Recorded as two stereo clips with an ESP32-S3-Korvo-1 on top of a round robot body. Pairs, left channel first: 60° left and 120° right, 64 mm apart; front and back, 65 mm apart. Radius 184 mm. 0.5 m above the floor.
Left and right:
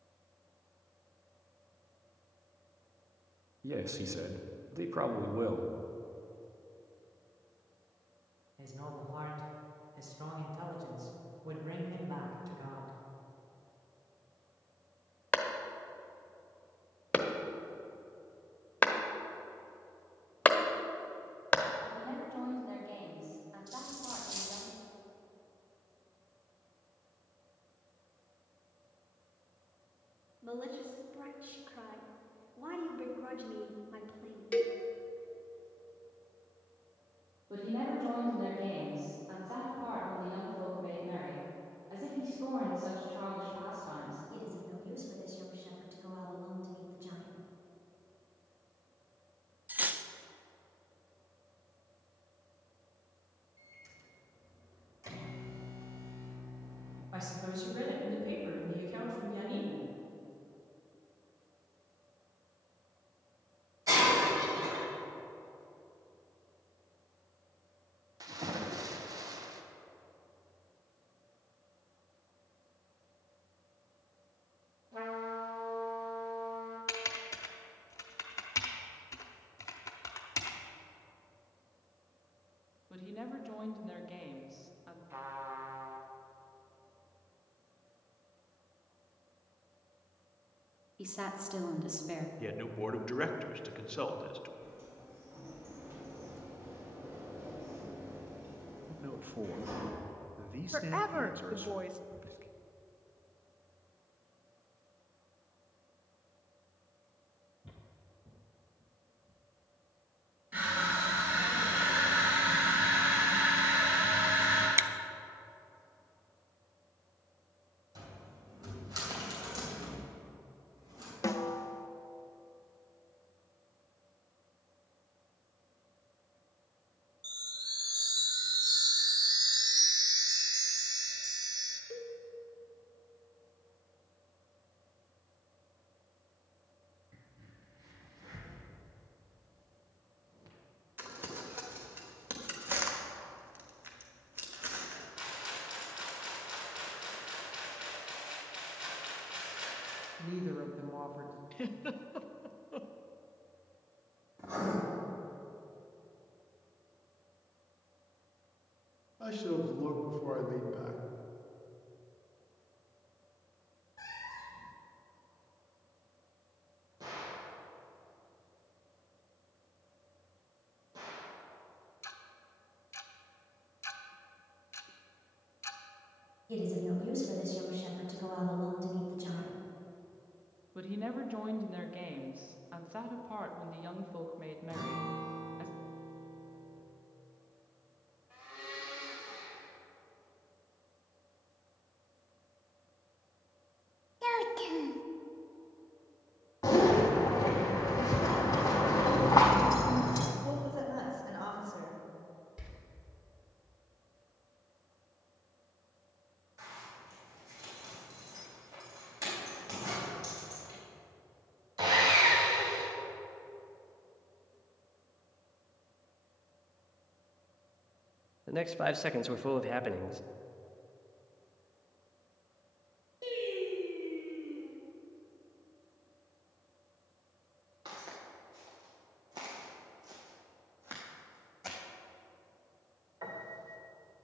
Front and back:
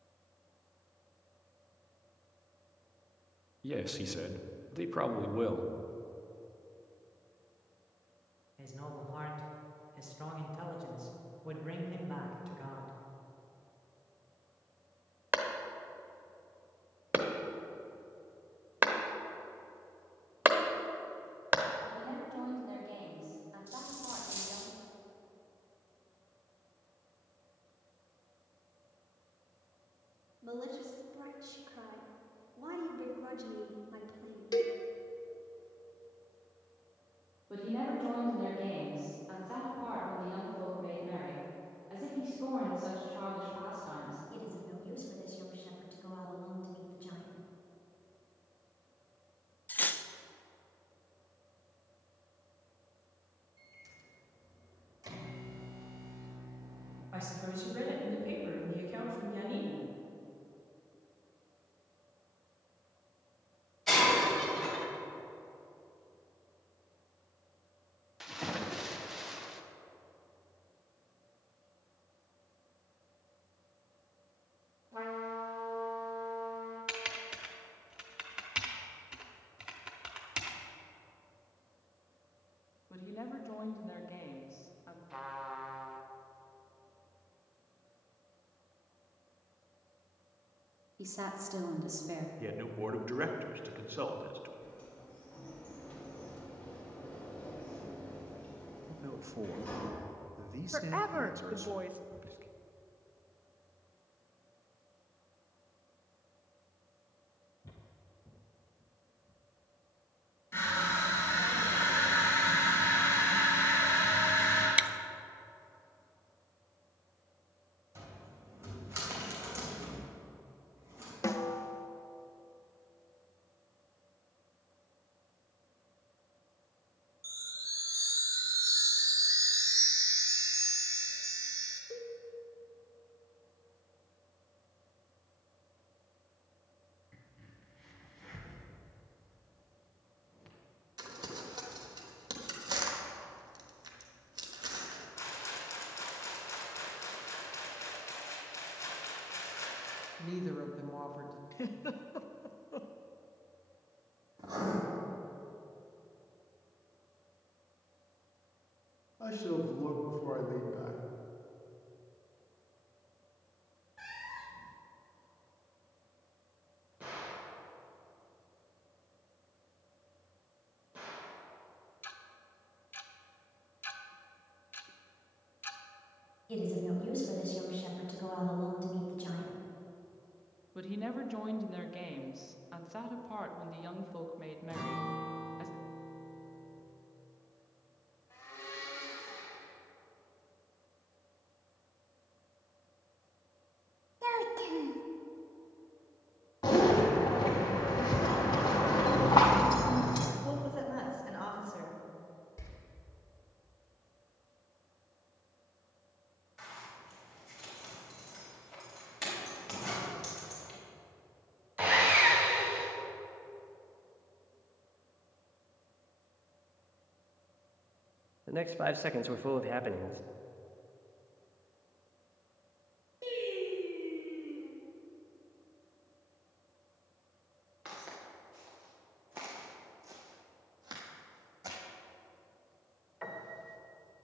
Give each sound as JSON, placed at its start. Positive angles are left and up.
{"t": 3.6, "sound": "a man speaking", "azimuth_deg": -95, "distance_m": 1.0}
{"t": 8.6, "sound": "a man speaking", "azimuth_deg": -100, "distance_m": 2.5}
{"t": 15.3, "sound": "a clap", "azimuth_deg": 125, "distance_m": 1.1}
{"t": 21.8, "sound": "a woman speaking", "azimuth_deg": -160, "distance_m": 3.5}
{"t": 23.7, "sound": "a dropped coin", "azimuth_deg": -120, "distance_m": 2.5}
{"t": 30.4, "sound": "a woman speaking", "azimuth_deg": 175, "distance_m": 2.0}
{"t": 34.5, "sound": "a cowbell", "azimuth_deg": -10, "distance_m": 1.2}
{"t": 37.5, "sound": "a woman speaking", "azimuth_deg": -105, "distance_m": 2.5}
{"t": 44.3, "sound": "a woman speaking", "azimuth_deg": -70, "distance_m": 3.5}
{"t": 49.7, "sound": "cutlery clinking", "azimuth_deg": -60, "distance_m": 0.6}
{"t": 53.6, "sound": "a microwave", "azimuth_deg": -155, "distance_m": 2.0}
{"t": 57.1, "sound": "a woman speaking", "azimuth_deg": -125, "distance_m": 4.0}
{"t": 63.9, "sound": "breaking glass", "azimuth_deg": -85, "distance_m": 2.5}
{"t": 68.2, "sound": "a splash", "azimuth_deg": -95, "distance_m": 1.0}
{"t": 74.9, "sound": "a trumpet", "azimuth_deg": -135, "distance_m": 3.0}
{"t": 76.9, "sound": "typing on a keyboard", "azimuth_deg": 105, "distance_m": 0.6}
{"t": 82.9, "sound": "a woman speaking", "azimuth_deg": -30, "distance_m": 1.5}
{"t": 85.1, "sound": "a trumpet", "azimuth_deg": -105, "distance_m": 1.2}
{"t": 91.0, "sound": "a woman speaking", "azimuth_deg": 165, "distance_m": 1.5}
{"t": 92.4, "sound": "a man speaking", "azimuth_deg": 135, "distance_m": 1.1}
{"t": 94.6, "sound": "a sliding door", "azimuth_deg": -70, "distance_m": 2.0}
{"t": 98.9, "sound": "a man speaking", "azimuth_deg": -170, "distance_m": 0.9}
{"t": 100.7, "sound": "a woman speaking", "azimuth_deg": -170, "distance_m": 0.7}
{"t": 102.1, "sound": "whispering", "azimuth_deg": -150, "distance_m": 0.7}
{"t": 107.6, "sound": "footsteps", "azimuth_deg": -35, "distance_m": 0.7}
{"t": 110.5, "sound": "crushing", "azimuth_deg": -55, "distance_m": 2.5}
{"t": 114.8, "sound": "chewing", "azimuth_deg": -120, "distance_m": 0.5}
{"t": 118.0, "sound": "a cupboard door", "azimuth_deg": -130, "distance_m": 3.0}
{"t": 121.2, "sound": "a snare drum", "azimuth_deg": 30, "distance_m": 0.7}
{"t": 127.2, "sound": "a chime", "azimuth_deg": -135, "distance_m": 1.1}
{"t": 131.9, "sound": "a cowbell", "azimuth_deg": 0, "distance_m": 1.7}
{"t": 137.1, "sound": "a crack", "azimuth_deg": -85, "distance_m": 1.8}
{"t": 141.0, "sound": "crumpling", "azimuth_deg": 180, "distance_m": 1.2}
{"t": 145.2, "sound": "a rattle", "azimuth_deg": -45, "distance_m": 1.9}
{"t": 150.2, "sound": "a woman speaking", "azimuth_deg": -90, "distance_m": 1.2}
{"t": 151.5, "sound": "a giggle", "azimuth_deg": -10, "distance_m": 0.7}
{"t": 154.4, "sound": "writing", "azimuth_deg": -165, "distance_m": 3.5}
{"t": 159.2, "sound": "a man speaking", "azimuth_deg": -30, "distance_m": 1.8}
{"t": 164.0, "sound": "a cat meowing", "azimuth_deg": 95, "distance_m": 0.8}
{"t": 167.0, "sound": "a gunshot", "azimuth_deg": -115, "distance_m": 3.5}
{"t": 172.0, "sound": "ticking", "azimuth_deg": 40, "distance_m": 0.9}
{"t": 176.5, "sound": "a woman speaking", "azimuth_deg": -70, "distance_m": 3.5}
{"t": 180.8, "sound": "a woman speaking", "azimuth_deg": -105, "distance_m": 1.2}
{"t": 184.7, "sound": "a guitar", "azimuth_deg": -105, "distance_m": 1.8}
{"t": 188.3, "sound": "a blender", "azimuth_deg": -55, "distance_m": 1.9}
{"t": 194.2, "sound": "a child speaking", "azimuth_deg": 145, "distance_m": 1.0}
{"t": 196.6, "sound": "a zipper", "azimuth_deg": 15, "distance_m": 0.7}
{"t": 200.4, "sound": "a woman speaking", "azimuth_deg": -105, "distance_m": 2.5}
{"t": 202.6, "sound": "a door slam", "azimuth_deg": -45, "distance_m": 1.9}
{"t": 206.6, "sound": "a zipper", "azimuth_deg": -85, "distance_m": 3.5}
{"t": 211.8, "sound": "sawing", "azimuth_deg": -115, "distance_m": 1.6}
{"t": 218.5, "sound": "a man speaking", "azimuth_deg": 165, "distance_m": 0.7}
{"t": 223.2, "sound": "singing", "azimuth_deg": -140, "distance_m": 2.5}
{"t": 227.8, "sound": "footsteps", "azimuth_deg": -105, "distance_m": 4.0}
{"t": 233.2, "sound": "a piano", "azimuth_deg": -95, "distance_m": 1.6}